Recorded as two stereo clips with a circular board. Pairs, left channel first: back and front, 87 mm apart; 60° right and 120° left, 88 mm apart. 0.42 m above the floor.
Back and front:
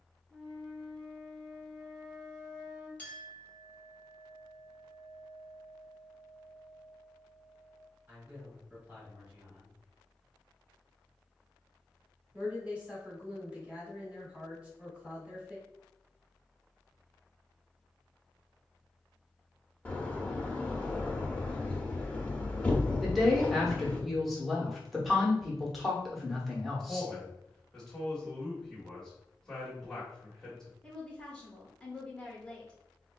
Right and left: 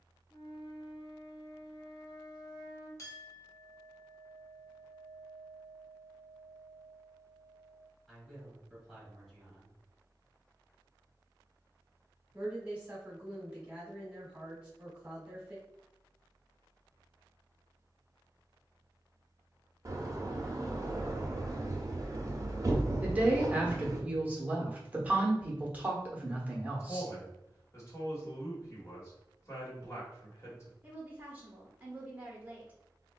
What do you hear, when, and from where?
0.3 s a flute: 85° right, 1.8 m
3.0 s a clink: 110° right, 1.1 m
8.1 s a man speaking: 35° left, 1.4 m
12.3 s a woman speaking: 65° left, 1.3 m
19.9 s a door slam: 115° left, 0.6 m
23.0 s a woman speaking: 95° left, 0.8 m
26.7 s a man speaking: 100° right, 1.4 m
30.8 s a woman speaking: 135° left, 0.8 m